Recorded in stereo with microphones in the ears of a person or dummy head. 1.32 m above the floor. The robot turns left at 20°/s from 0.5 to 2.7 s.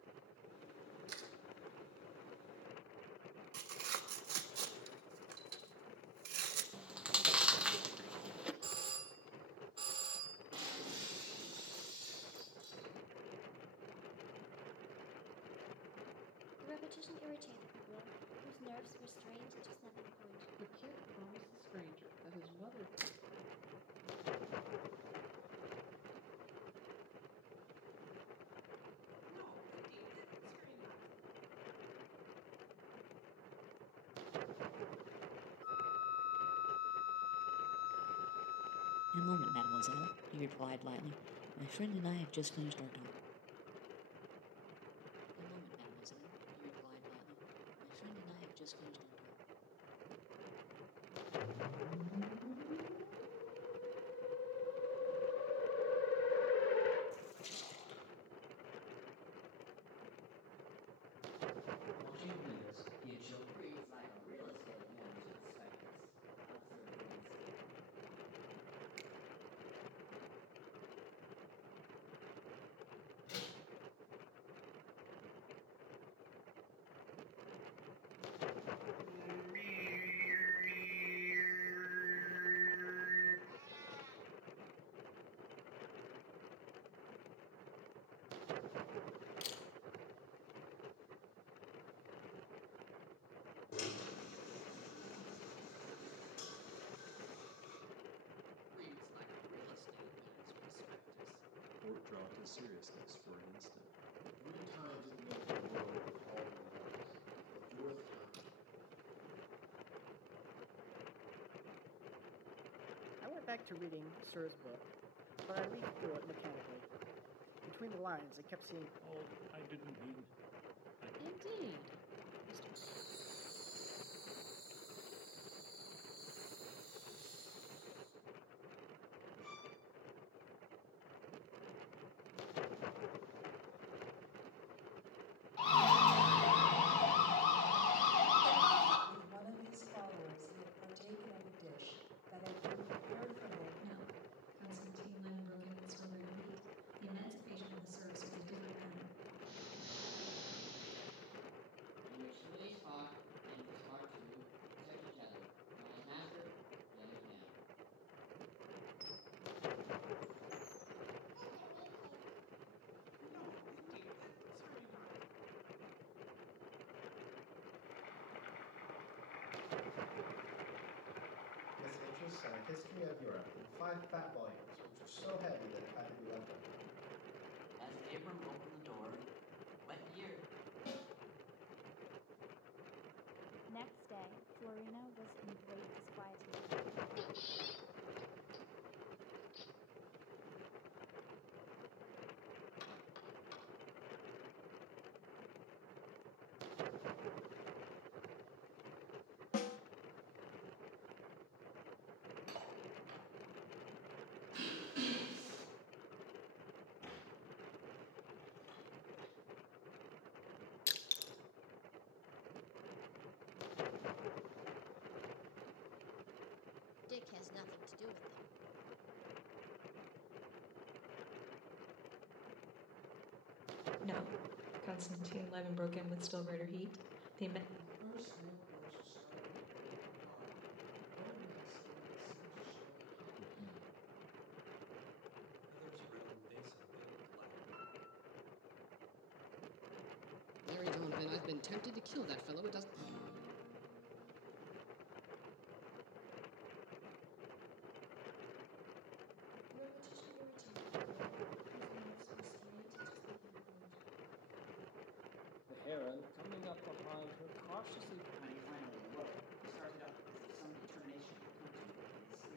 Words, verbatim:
The repetition irritated Pablo, whose nerves were strained to snapping point. The kid promised the stranger that his mother... No, indeed, it's very nice. In a moment, mademoiselle, he replied lightly. My friend and I have just finished our talk. Just finished it. Watching windows, he had shown breeds like a real estate manager's inspectors. Fort dropped his seriousness for an instant. Three times in the middle of the world were called the fourth time. I went back to reading Sir's book, but I read through it mechanically. Between the lines, I kept seeing... Oh, I didn't mean... I didn't. Indeed. And a history of Europe in five fat volumes, which were so heavy that it had to be left open. As Abram opened the door, what year? Next day, Florina was in great disquietude. Dick has nothing to do with them. No. Constantine Levin broke in with still greater heat. The Amer- First World War started Mary Donovan, I've been tempted to kill that fellow. It doesn't... Heron, coming up behind her, cautiously... When he finally awoke, he started up with some determination to come to his sleep.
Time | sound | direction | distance
1.1 | crushing | 55° right (ahead or behind) | 1.8 m
3.5 | tearing paper | 55° right (ahead or behind) | 1.3 m
6.7 | chewing | 5° right (ahead or behind) | 0.6 m
8.6 | a doorbell | 30° right (ahead or behind) | 1.6 m
10.5 | breaking glass | 30° right (ahead or behind) | 7.5 m
16.6 | a woman speaking | 5° left (ahead or behind) | 1.5 m
20.6 | a woman speaking | 5° right (ahead or behind) | 1.4 m
23.0 | crushing | 5° right (ahead or behind) | 0.6 m
29.2 | a woman speaking | 85° right | 6.5 m
35.6 | a flute | 50° left (ahead or behind) | 1.1 m
39.1 | a woman speaking | 35° left (ahead or behind) | 0.8 m
45.4 | a woman speaking | 75° left (ahead or behind) | 1.9 m
51.4 | a whoosh | 70° left (ahead or behind) | 5 m
57.1 | a splash | 30° left (ahead or behind) | 1.7 m
62.0 | a man speaking | 30° left (ahead or behind) | 7 m
63.5 | a woman speaking | 10° left (ahead or behind) | 7.5 m
69.0 | a finger snap | 55° right (ahead or behind) | 0.9 m
73.3 | a door slam | 65° left (ahead or behind) | 6.5 m
79.0 | singing | 45° right (ahead or behind) | 3 m
83.5 | a cat meowing | 20° right (ahead or behind) | 1.1 m
89.4 | a camera shutter | 50° left (ahead or behind) | 2.5 m
93.7 | a drill | 45° left (ahead or behind) | 4.5 m
98.7 | a woman speaking | 65° right (ahead or behind) | 3 m
101.8 | a man speaking | 55° right (ahead or behind) | 1.1 m
104.4 | a man speaking | 30° right (ahead or behind) | 8.5 m
108.3 | tapping | 80° right | 4.5 m
113.2 | a man speaking | 10° right (ahead or behind) | 0.6 m
119.0 | a man speaking | 5° right (ahead or behind) | 1.3 m
121.2 | a woman speaking | 25° right (ahead or behind) | 0.7 m
122.8 | laughter | 45° right (ahead or behind) | 3 m
129.4 | a violin | 5° right (ahead or behind) | 5 m
135.6 | a siren | 35° left (ahead or behind) | 4 m
139.1 | a woman speaking | 20° right (ahead or behind) | 4 m
143.8 | a woman speaking | 85° right | 9.5 m
149.4 | an explosion | 30° right (ahead or behind) | 7 m
152.1 | a man speaking | 35° right (ahead or behind) | 8.5 m
159.0 | a squeak | 10° right (ahead or behind) | 2.5 m
161.3 | a child speaking | 90° right | 8 m
163.2 | a woman speaking | 80° left | 8 m
167.7 | boiling | 60° left (ahead or behind) | 3.5 m
171.8 | a man speaking | 50° left (ahead or behind) | 5.5 m
177.8 | a man speaking | 5° right (ahead or behind) | 5 m
180.8 | a snare drum | 50° left (ahead or behind) | 6 m
183.7 | a woman speaking | 10° left (ahead or behind) | 0.6 m
187.2 | a squeak | 45° left (ahead or behind) | 1.2 m
192.8 | knocking | 55° left (ahead or behind) | 5 m
199.5 | a snare drum | 40° left (ahead or behind) | 1.1 m
202.5 | cutlery clinking | 45° right (ahead or behind) | 3.5 m
204.5 | throat clearing | 60° right (ahead or behind) | 6.5 m
207.0 | a sliding door | 10° left (ahead or behind) | 6 m
210.9 | crushing | 20° left (ahead or behind) | 1.0 m
217.1 | a woman speaking | 65° left (ahead or behind) | 0.8 m
224.0 | a woman speaking | 5° right (ahead or behind) | 2.5 m
227.7 | a woman speaking | 90° right | 6.5 m
233.4 | breathing | 25° left (ahead or behind) | 0.9 m
235.7 | a man speaking | 85° right | 4 m
237.7 | a piano | 65° right (ahead or behind) | 2.5 m
240.7 | a man speaking | 55° right (ahead or behind) | 0.8 m
242.9 | a guitar | 75° right (ahead or behind) | 10 m
249.7 | a woman speaking | 50° right (ahead or behind) | 6 m
253.0 | a flute | 65° right (ahead or behind) | 2.5 m
255.7 | a man speaking | 20° left (ahead or behind) | 1.5 m
258.4 | a man speaking | centre (ahead or behind) | 9.5 m